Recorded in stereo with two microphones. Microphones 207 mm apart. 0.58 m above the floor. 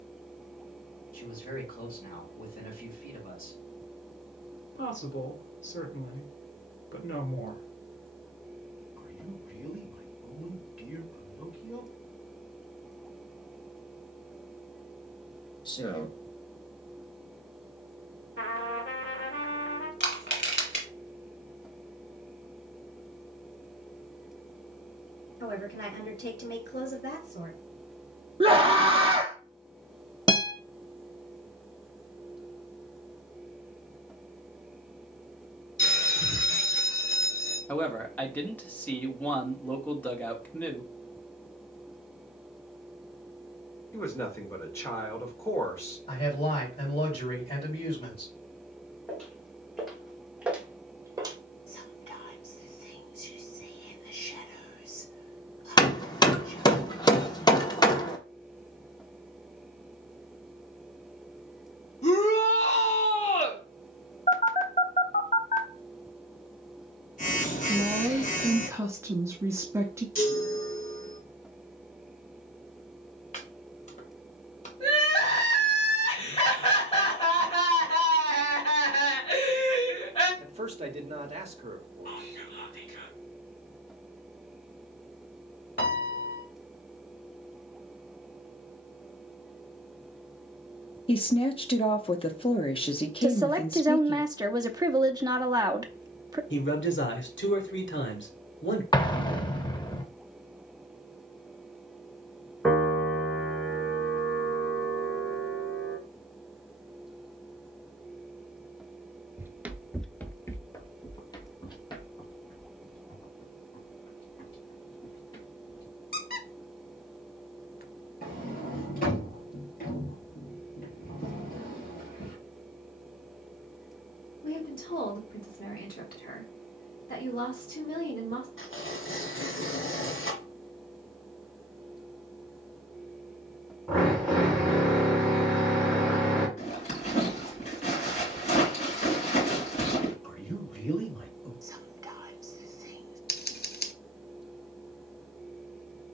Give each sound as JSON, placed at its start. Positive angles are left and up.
{"t": 1.1, "sound": "a man speaking", "side_deg": 45, "distance_m": 3.5}
{"t": 4.8, "sound": "a woman speaking", "side_deg": 60, "distance_m": 1.6}
{"t": 9.0, "sound": "a man speaking", "side_deg": -5, "distance_m": 2.5}
{"t": 15.7, "sound": "a man speaking", "side_deg": 20, "distance_m": 1.2}
{"t": 18.4, "sound": "a trumpet", "side_deg": 70, "distance_m": 1.6}
{"t": 20.0, "sound": "crushing", "side_deg": 60, "distance_m": 2.0}
{"t": 25.4, "sound": "a woman speaking", "side_deg": 55, "distance_m": 2.0}
{"t": 28.4, "sound": "a scream", "side_deg": -25, "distance_m": 0.6}
{"t": 30.3, "sound": "a guitar", "side_deg": 20, "distance_m": 0.9}
{"t": 35.8, "sound": "a bell", "side_deg": 70, "distance_m": 2.0}
{"t": 37.7, "sound": "a man speaking", "side_deg": 10, "distance_m": 1.1}
{"t": 43.9, "sound": "a man speaking", "side_deg": 15, "distance_m": 1.5}
{"t": 46.1, "sound": "a man speaking", "side_deg": 30, "distance_m": 4.0}
{"t": 49.1, "sound": "footsteps", "side_deg": 5, "distance_m": 2.0}
{"t": 51.7, "sound": "whispering", "side_deg": 30, "distance_m": 3.5}
{"t": 55.8, "sound": "hammering", "side_deg": 20, "distance_m": 0.8}
{"t": 62.0, "sound": "a shout", "side_deg": 35, "distance_m": 1.4}
{"t": 64.3, "sound": "a phone buzzing", "side_deg": 40, "distance_m": 0.9}
{"t": 67.7, "sound": "a woman speaking", "side_deg": -15, "distance_m": 0.7}
{"t": 70.2, "sound": "a chime", "side_deg": 85, "distance_m": 1.7}
{"t": 73.3, "sound": "chopping", "side_deg": 35, "distance_m": 1.2}
{"t": 74.8, "sound": "crying", "side_deg": 30, "distance_m": 3.5}
{"t": 80.4, "sound": "a man speaking", "side_deg": -30, "distance_m": 1.0}
{"t": 82.0, "sound": "whispering", "side_deg": 45, "distance_m": 3.5}
{"t": 85.8, "sound": "a piano", "side_deg": 65, "distance_m": 1.4}
{"t": 91.1, "sound": "a woman speaking", "side_deg": 25, "distance_m": 0.8}
{"t": 93.2, "sound": "a woman speaking", "side_deg": -20, "distance_m": 0.6}
{"t": 96.5, "sound": "a man speaking", "side_deg": 65, "distance_m": 1.5}
{"t": 98.9, "sound": "an explosion", "side_deg": 20, "distance_m": 0.8}
{"t": 102.6, "sound": "a piano", "side_deg": 5, "distance_m": 1.8}
{"t": 109.4, "sound": "running footsteps", "side_deg": -10, "distance_m": 0.6}
{"t": 116.1, "sound": "a squeak", "side_deg": 50, "distance_m": 0.8}
{"t": 118.2, "sound": "a sliding door", "side_deg": 45, "distance_m": 2.5}
{"t": 124.4, "sound": "a woman speaking", "side_deg": 45, "distance_m": 1.7}
{"t": 128.6, "sound": "tearing paper", "side_deg": 75, "distance_m": 1.5}
{"t": 133.9, "sound": "a drill", "side_deg": 5, "distance_m": 2.5}
{"t": 136.6, "sound": "a zipper", "side_deg": 35, "distance_m": 4.0}
{"t": 140.2, "sound": "a man speaking", "side_deg": 5, "distance_m": 3.0}
{"t": 141.6, "sound": "whispering", "side_deg": -15, "distance_m": 0.7}
{"t": 143.3, "sound": "scissors", "side_deg": 50, "distance_m": 0.6}